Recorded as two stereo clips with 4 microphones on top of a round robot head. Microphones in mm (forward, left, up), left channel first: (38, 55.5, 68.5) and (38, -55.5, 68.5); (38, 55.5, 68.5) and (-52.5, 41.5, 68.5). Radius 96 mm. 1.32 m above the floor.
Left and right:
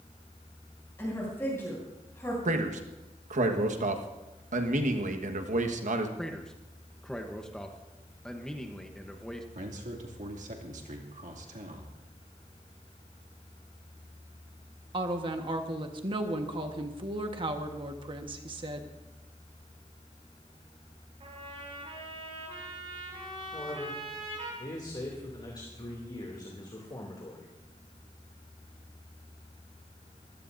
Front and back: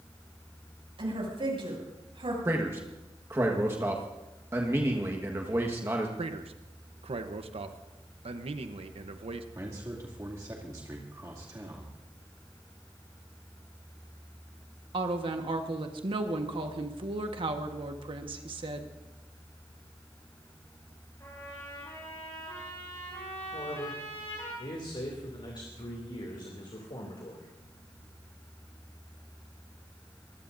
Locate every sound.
1.0 s a woman speaking: 165° left, 7 m
2.5 s a man speaking: 100° right, 1.4 m
6.2 s a man speaking: 175° left, 1.0 m
9.6 s a man speaking: 105° right, 2.5 m
14.9 s a woman speaking: 140° right, 1.3 m
21.2 s a trumpet: 55° right, 6.5 m
23.5 s a man speaking: 40° left, 2.5 m